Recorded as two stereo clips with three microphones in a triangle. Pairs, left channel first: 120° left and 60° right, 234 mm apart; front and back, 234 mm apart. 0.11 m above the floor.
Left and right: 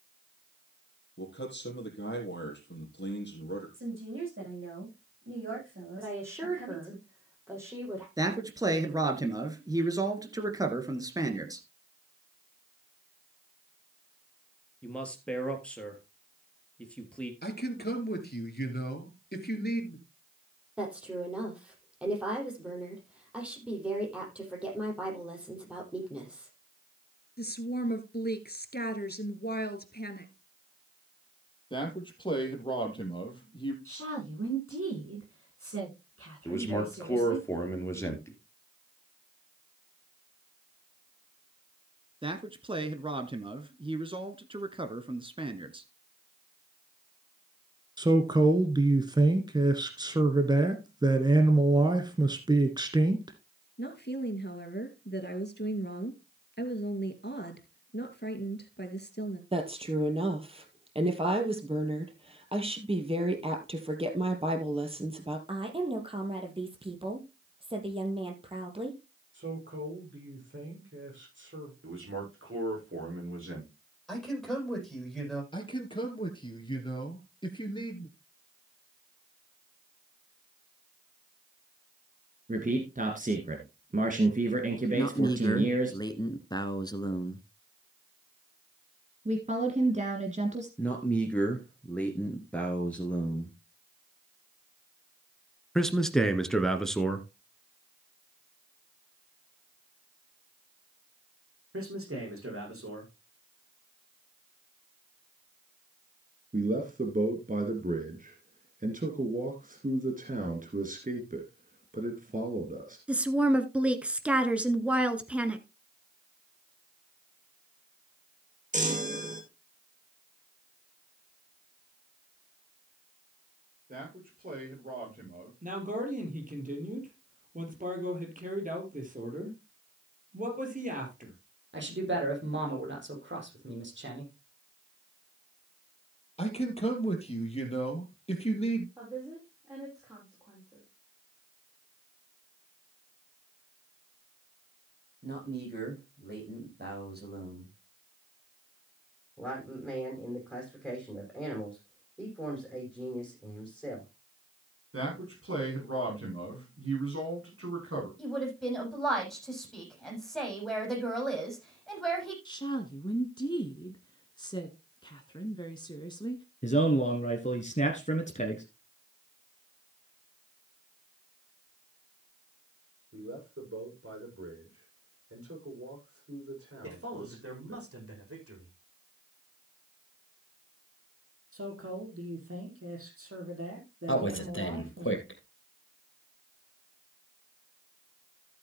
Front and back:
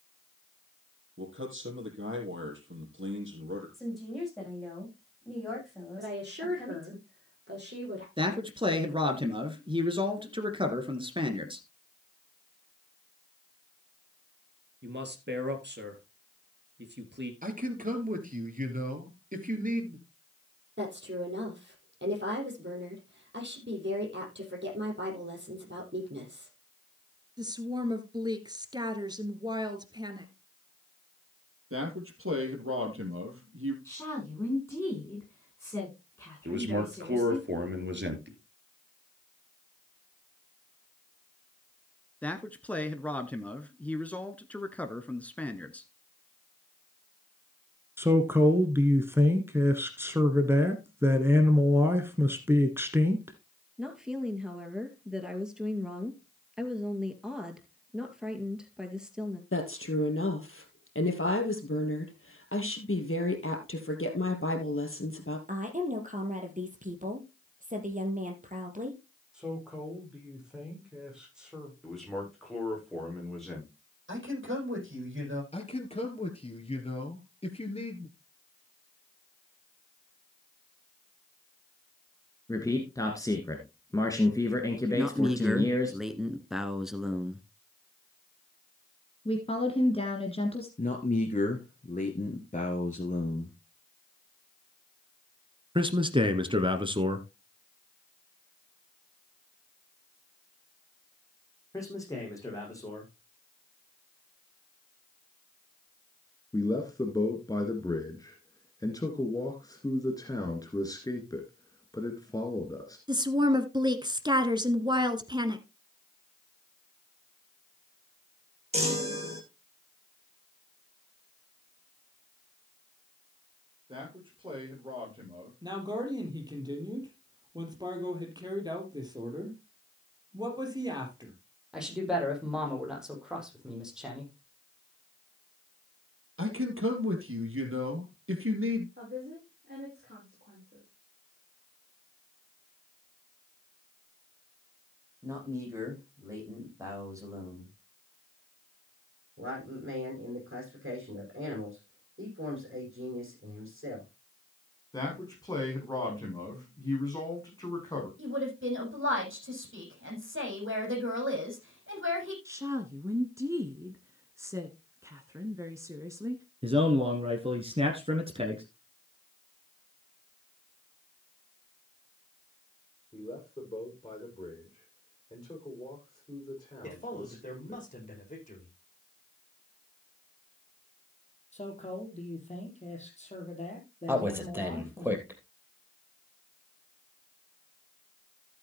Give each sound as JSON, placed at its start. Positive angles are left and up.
{"t": 1.2, "sound": "a man speaking", "azimuth_deg": 155, "distance_m": 3.5}
{"t": 3.7, "sound": "a woman speaking", "azimuth_deg": -90, "distance_m": 10.0}
{"t": 6.0, "sound": "a woman speaking", "azimuth_deg": -140, "distance_m": 6.0}
{"t": 8.2, "sound": "a man speaking", "azimuth_deg": -125, "distance_m": 1.7}
{"t": 14.8, "sound": "a man speaking", "azimuth_deg": -155, "distance_m": 2.5}
{"t": 17.4, "sound": "a man speaking", "azimuth_deg": 140, "distance_m": 2.5}
{"t": 20.8, "sound": "a woman speaking", "azimuth_deg": -145, "distance_m": 4.5}
{"t": 27.4, "sound": "a woman speaking", "azimuth_deg": 115, "distance_m": 1.4}
{"t": 31.7, "sound": "a man speaking", "azimuth_deg": -175, "distance_m": 3.0}
{"t": 33.9, "sound": "a woman speaking", "azimuth_deg": -80, "distance_m": 9.5}
{"t": 36.5, "sound": "a man speaking", "azimuth_deg": -165, "distance_m": 2.5}
{"t": 42.2, "sound": "a man speaking", "azimuth_deg": -75, "distance_m": 1.1}
{"t": 48.0, "sound": "a man speaking", "azimuth_deg": -110, "distance_m": 1.2}
{"t": 53.8, "sound": "a woman speaking", "azimuth_deg": 95, "distance_m": 2.0}
{"t": 59.5, "sound": "a woman speaking", "azimuth_deg": 5, "distance_m": 2.5}
{"t": 65.5, "sound": "a woman speaking", "azimuth_deg": -125, "distance_m": 3.0}
{"t": 69.3, "sound": "a man speaking", "azimuth_deg": -95, "distance_m": 6.5}
{"t": 71.8, "sound": "a man speaking", "azimuth_deg": -90, "distance_m": 7.0}
{"t": 74.1, "sound": "a man speaking", "azimuth_deg": -150, "distance_m": 6.0}
{"t": 75.5, "sound": "a man speaking", "azimuth_deg": 55, "distance_m": 1.7}
{"t": 82.5, "sound": "a man speaking", "azimuth_deg": -65, "distance_m": 1.7}
{"t": 84.9, "sound": "a man speaking", "azimuth_deg": 95, "distance_m": 1.1}
{"t": 89.2, "sound": "a woman speaking", "azimuth_deg": -40, "distance_m": 1.7}
{"t": 90.8, "sound": "a man speaking", "azimuth_deg": 35, "distance_m": 1.7}
{"t": 95.8, "sound": "a man speaking", "azimuth_deg": -155, "distance_m": 1.2}
{"t": 101.7, "sound": "a man speaking", "azimuth_deg": -75, "distance_m": 6.0}
{"t": 106.5, "sound": "a man speaking", "azimuth_deg": -65, "distance_m": 1.9}
{"t": 113.1, "sound": "a woman speaking", "azimuth_deg": -135, "distance_m": 1.1}
{"t": 118.7, "sound": "a chime", "azimuth_deg": -115, "distance_m": 2.0}
{"t": 123.9, "sound": "a man speaking", "azimuth_deg": -110, "distance_m": 7.0}
{"t": 125.6, "sound": "a man speaking", "azimuth_deg": -110, "distance_m": 3.5}
{"t": 131.7, "sound": "a man speaking", "azimuth_deg": -95, "distance_m": 5.0}
{"t": 136.4, "sound": "a man speaking", "azimuth_deg": 180, "distance_m": 3.0}
{"t": 139.0, "sound": "a woman speaking", "azimuth_deg": -135, "distance_m": 7.0}
{"t": 145.2, "sound": "a man speaking", "azimuth_deg": -105, "distance_m": 6.0}
{"t": 149.4, "sound": "a man speaking", "azimuth_deg": -150, "distance_m": 6.0}
{"t": 154.9, "sound": "a man speaking", "azimuth_deg": -75, "distance_m": 7.5}
{"t": 158.2, "sound": "a woman speaking", "azimuth_deg": -150, "distance_m": 6.0}
{"t": 162.4, "sound": "a woman speaking", "azimuth_deg": 130, "distance_m": 1.1}
{"t": 166.6, "sound": "a man speaking", "azimuth_deg": 140, "distance_m": 1.3}
{"t": 173.1, "sound": "a man speaking", "azimuth_deg": -75, "distance_m": 7.0}
{"t": 176.8, "sound": "a man speaking", "azimuth_deg": -55, "distance_m": 5.0}
{"t": 181.5, "sound": "a man speaking", "azimuth_deg": -60, "distance_m": 4.0}
{"t": 184.1, "sound": "a man speaking", "azimuth_deg": 100, "distance_m": 2.5}